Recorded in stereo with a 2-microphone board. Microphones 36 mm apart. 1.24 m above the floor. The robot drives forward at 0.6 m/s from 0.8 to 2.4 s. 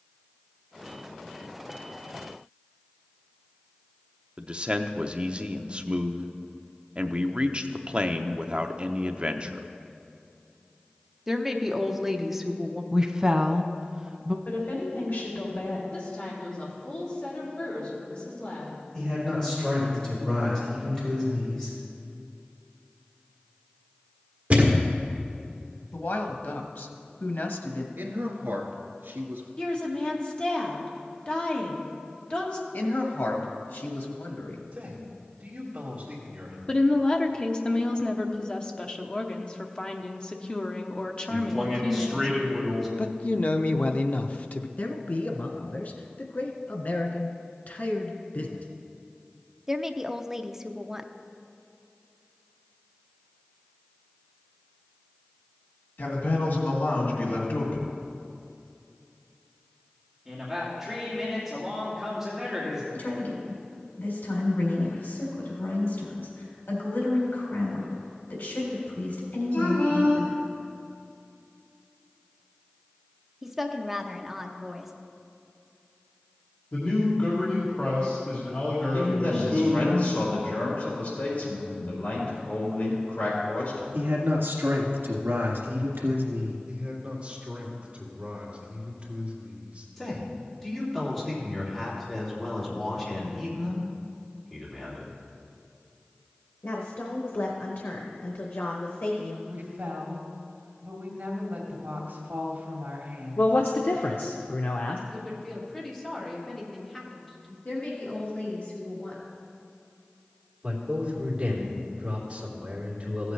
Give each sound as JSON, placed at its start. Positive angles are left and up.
{"t": 4.4, "sound": "a man speaking", "side_deg": -35, "distance_m": 0.6}
{"t": 11.3, "sound": "a woman speaking", "side_deg": -10, "distance_m": 0.8}
{"t": 12.9, "sound": "a woman speaking", "side_deg": -20, "distance_m": 0.6}
{"t": 14.4, "sound": "a woman speaking", "side_deg": 75, "distance_m": 3.0}
{"t": 15.9, "sound": "a woman speaking", "side_deg": 45, "distance_m": 3.5}
{"t": 18.9, "sound": "a man speaking", "side_deg": 20, "distance_m": 4.0}
{"t": 24.5, "sound": "a thud", "side_deg": -40, "distance_m": 1.5}
{"t": 25.9, "sound": "a woman speaking", "side_deg": 75, "distance_m": 1.1}
{"t": 28.0, "sound": "a man speaking", "side_deg": -85, "distance_m": 1.6}
{"t": 29.6, "sound": "a woman speaking", "side_deg": 30, "distance_m": 1.6}
{"t": 32.7, "sound": "a man speaking", "side_deg": 80, "distance_m": 1.6}
{"t": 34.7, "sound": "a man speaking", "side_deg": -35, "distance_m": 1.9}
{"t": 36.7, "sound": "a woman speaking", "side_deg": 25, "distance_m": 0.8}
{"t": 41.3, "sound": "a man speaking", "side_deg": 5, "distance_m": 2.0}
{"t": 43.0, "sound": "a man speaking", "side_deg": 40, "distance_m": 0.6}
{"t": 44.8, "sound": "a man speaking", "side_deg": 50, "distance_m": 1.1}
{"t": 49.7, "sound": "a woman speaking", "side_deg": -15, "distance_m": 0.5}
{"t": 56.0, "sound": "a man speaking", "side_deg": 80, "distance_m": 2.5}
{"t": 60.2, "sound": "a man speaking", "side_deg": -5, "distance_m": 3.0}
{"t": 62.9, "sound": "a woman speaking", "side_deg": 85, "distance_m": 3.5}
{"t": 69.5, "sound": "a woman speaking", "side_deg": 65, "distance_m": 3.5}
{"t": 73.4, "sound": "a woman speaking", "side_deg": -5, "distance_m": 0.9}
{"t": 76.7, "sound": "a man speaking", "side_deg": 45, "distance_m": 2.0}
{"t": 78.9, "sound": "a man speaking", "side_deg": 65, "distance_m": 4.0}
{"t": 83.9, "sound": "a man speaking", "side_deg": -85, "distance_m": 2.0}
{"t": 86.7, "sound": "a man speaking", "side_deg": -35, "distance_m": 3.0}
{"t": 90.0, "sound": "a man speaking", "side_deg": 10, "distance_m": 3.0}
{"t": 96.6, "sound": "a woman speaking", "side_deg": 80, "distance_m": 0.9}
{"t": 99.5, "sound": "a woman speaking", "side_deg": -65, "distance_m": 2.5}
{"t": 103.4, "sound": "a man speaking", "side_deg": 65, "distance_m": 0.6}
{"t": 105.1, "sound": "a woman speaking", "side_deg": 10, "distance_m": 2.0}
{"t": 107.7, "sound": "a woman speaking", "side_deg": 50, "distance_m": 1.9}
{"t": 110.6, "sound": "a man speaking", "side_deg": -35, "distance_m": 3.0}